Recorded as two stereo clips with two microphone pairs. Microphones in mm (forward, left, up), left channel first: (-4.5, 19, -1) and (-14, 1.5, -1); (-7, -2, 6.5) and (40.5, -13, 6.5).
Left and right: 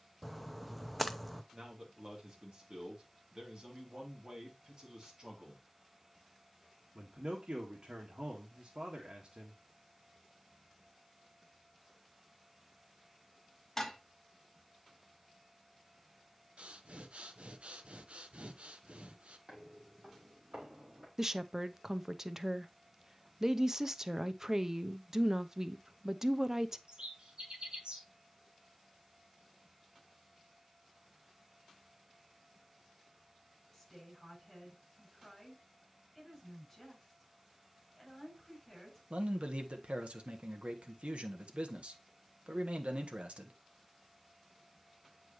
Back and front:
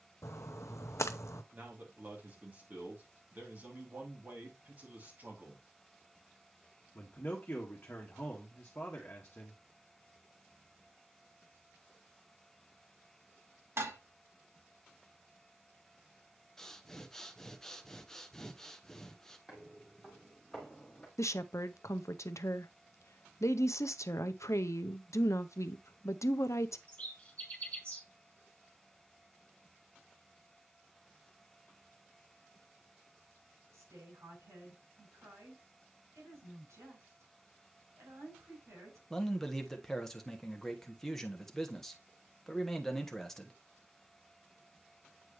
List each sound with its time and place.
0.2 s a splash: 150° left, 0.6 m
1.5 s a man speaking: 70° right, 3 m
7.0 s a man speaking: 140° right, 1.5 m
13.8 s dishes clattering: 10° right, 1.2 m
16.6 s breathing: 115° right, 0.7 m
19.5 s footsteps: 85° right, 2.5 m; by 21.1 s 120° right, 2.5 m
21.2 s a woman speaking: 175° left, 0.6 m
26.9 s a bird: 130° right, 2 m
33.7 s a woman speaking: 15° right, 6.5 m
39.1 s a man speaking: 110° right, 1.0 m